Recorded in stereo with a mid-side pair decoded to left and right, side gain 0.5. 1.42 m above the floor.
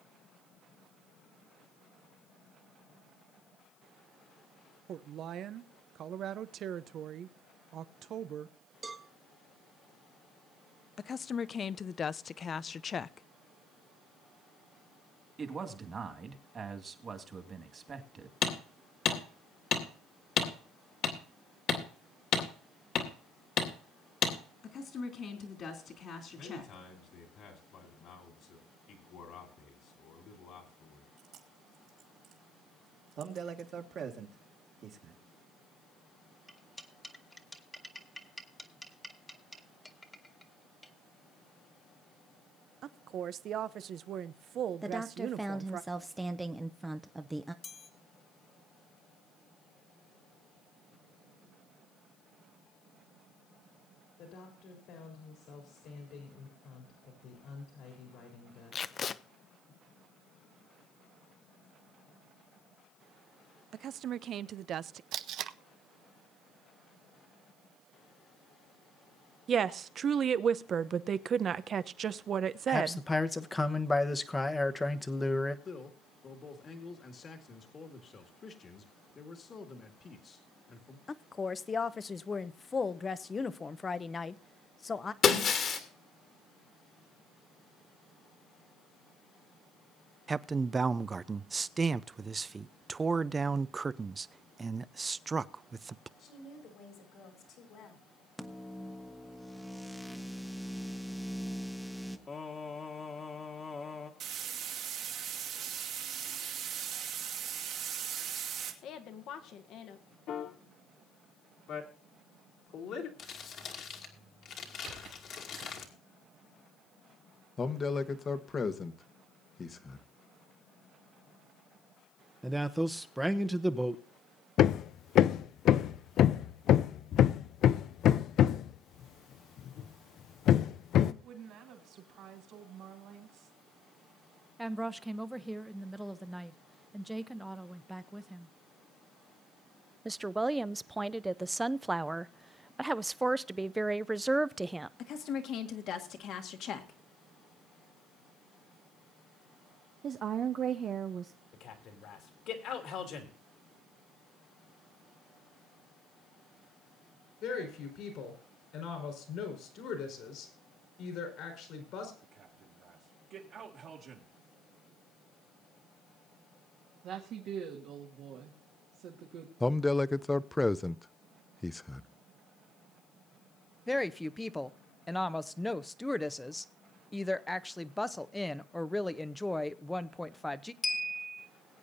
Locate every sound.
4.9 s a woman speaking: 60° right, 0.7 m
8.8 s a cowbell: 25° right, 1.3 m
11.0 s a woman speaking: 40° left, 0.5 m
15.4 s a man speaking: 40° right, 2 m
18.4 s hammering: 65° left, 2.5 m
24.6 s a woman speaking: 55° left, 3 m
26.4 s a man speaking: 65° left, 4 m
31.2 s chewing: 70° right, 3 m
33.2 s a man speaking: 60° right, 2 m
36.5 s cutlery clinking: 5° left, 1.7 m
42.8 s a woman speaking: 55° right, 0.7 m
44.8 s a woman speaking: 15° right, 0.7 m
47.6 s a chime: 35° left, 2 m
54.2 s a woman speaking: 70° left, 3.5 m
58.7 s tape being pulled: 40° left, 0.5 m
63.7 s a woman speaking: 60° right, 0.6 m
65.1 s tape being pulled: 70° right, 0.6 m
69.5 s a woman speaking: 50° right, 0.7 m
72.7 s a man speaking: 15° left, 1.1 m
75.7 s a man speaking: 40° left, 2.0 m
81.1 s a woman speaking: 30° left, 0.8 m
85.2 s breaking glass: 55° left, 2.5 m
90.3 s a man speaking: 30° right, 0.6 m
96.2 s a woman speaking: 65° left, 3.5 m
98.4 s a microwave: straight ahead, 1.3 m
102.3 s singing: 35° left, 1.7 m
104.2 s frying: 65° right, 2.5 m
108.8 s a woman speaking: 65° left, 1.7 m
110.3 s a piano: 70° left, 1.4 m
111.7 s a man speaking: 70° left, 3 m
113.2 s crumpling: 60° left, 2.5 m
114.8 s a squeak: 70° right, 4.5 m
117.6 s a man speaking: 35° left, 1.3 m
122.4 s a man speaking: 10° right, 0.9 m
124.6 s hammering: 60° left, 0.6 m
131.2 s a woman speaking: 70° right, 4.5 m
134.6 s a woman speaking: 5° right, 1.0 m
140.1 s a woman speaking: 15° right, 0.5 m
145.0 s a woman speaking: 65° left, 1.9 m
150.0 s a woman speaking: 50° right, 0.7 m
151.5 s a man speaking: 65° left, 3 m
157.4 s a woman speaking: 70° left, 5 m
162.2 s a man speaking: 60° right, 2 m
167.0 s a woman speaking: 70° right, 1.8 m
169.6 s a man speaking: 15° left, 0.5 m
173.9 s a woman speaking: 10° left, 0.8 m
180.8 s a clink: 15° left, 1.7 m